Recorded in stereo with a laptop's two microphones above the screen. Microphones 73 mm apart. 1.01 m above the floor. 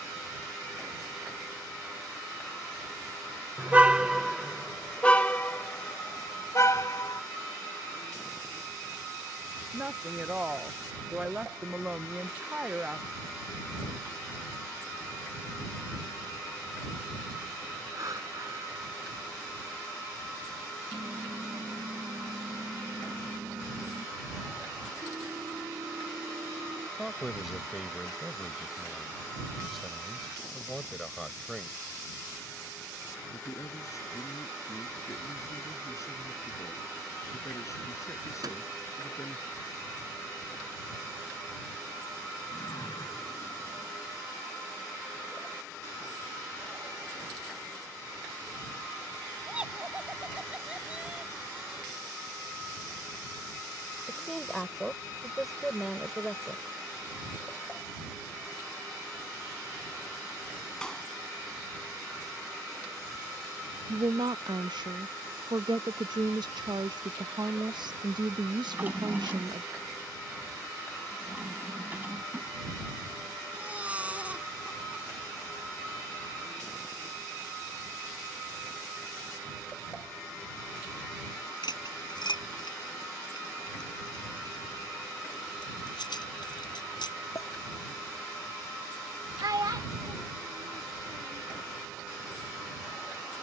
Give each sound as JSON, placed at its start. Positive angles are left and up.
{"t": 3.6, "sound": "a car horn", "side_deg": -25}
{"t": 9.7, "sound": "a woman speaking", "side_deg": -20}
{"t": 18.0, "sound": "breathing", "side_deg": -50}
{"t": 20.9, "sound": "typing on a keyboard", "side_deg": -65}
{"t": 27.0, "sound": "a man speaking", "side_deg": 0}
{"t": 33.3, "sound": "a man speaking", "side_deg": 45}
{"t": 38.4, "sound": "a microwave", "side_deg": -60}
{"t": 42.5, "sound": "a whoosh", "side_deg": 75}
{"t": 49.5, "sound": "laughter", "side_deg": -15}
{"t": 54.1, "sound": "a woman speaking", "side_deg": 0}
{"t": 60.8, "sound": "a clap", "side_deg": 10}
{"t": 63.9, "sound": "a woman speaking", "side_deg": -75}
{"t": 68.7, "sound": "a drawer", "side_deg": -25}
{"t": 73.5, "sound": "a baby crying", "side_deg": -20}
{"t": 81.6, "sound": "cutlery clinking", "side_deg": 85}
{"t": 87.3, "sound": "a clink", "side_deg": 55}
{"t": 89.4, "sound": "a child speaking", "side_deg": -65}